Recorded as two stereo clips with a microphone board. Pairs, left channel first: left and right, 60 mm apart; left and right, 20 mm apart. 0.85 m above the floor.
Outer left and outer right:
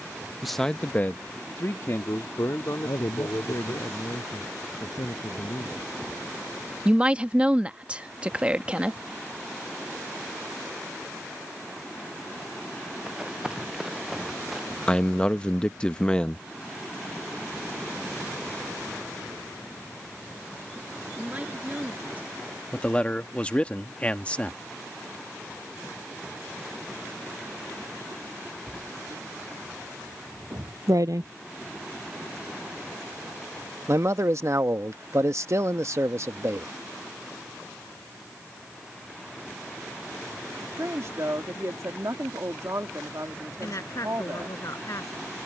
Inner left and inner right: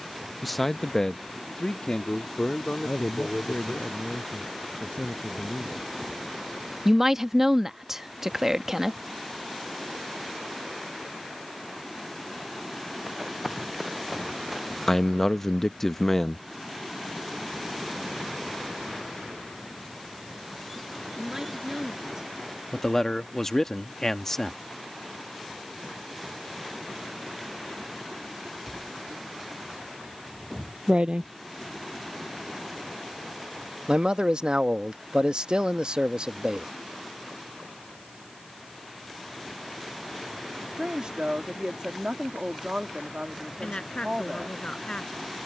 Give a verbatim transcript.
Beside the bed, three candles burned on a I table with a demonstrated admiration for Senator Bonilla. You might have known that, declared Kenneth. I'm not a vindictive man. You might have known that. But the letter was written and sent. Writing. My mother is now old, but is still in the service of Bayle. Strange, though, that he had said nothing to old Jonathan about his intention to call there.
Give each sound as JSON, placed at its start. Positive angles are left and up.
{"t": 0.4, "sound": "a man speaking", "side_deg": -5}
{"t": 2.8, "sound": "a man speaking", "side_deg": 85}
{"t": 6.8, "sound": "a woman speaking", "side_deg": -20}
{"t": 13.1, "sound": "running footsteps", "side_deg": -15}
{"t": 14.9, "sound": "a man speaking", "side_deg": 15}
{"t": 21.2, "sound": "a woman speaking", "side_deg": -25}
{"t": 22.7, "sound": "a man speaking", "side_deg": 20}
{"t": 28.7, "sound": "writing", "side_deg": -75}
{"t": 33.9, "sound": "a man speaking", "side_deg": -55}
{"t": 40.8, "sound": "a woman speaking", "side_deg": -60}
{"t": 43.6, "sound": "a woman speaking", "side_deg": 65}